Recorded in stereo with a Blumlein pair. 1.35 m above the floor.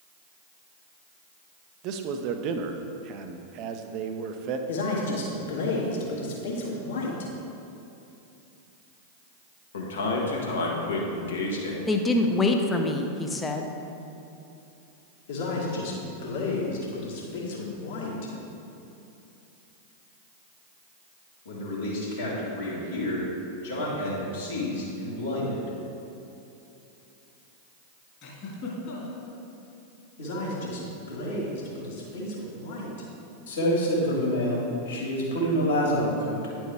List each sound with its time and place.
1.8 s a man speaking: 40° right, 0.6 m
4.7 s a man speaking: 60° left, 1.6 m
9.7 s a man speaking: 65° left, 1.3 m
11.9 s a woman speaking: 15° left, 0.7 m
15.3 s a man speaking: 55° left, 1.8 m
21.4 s a man speaking: 70° left, 1.7 m
28.2 s a giggle: 35° left, 1.9 m
30.2 s a man speaking: 65° left, 2 m
33.5 s a man speaking: 60° left, 2.0 m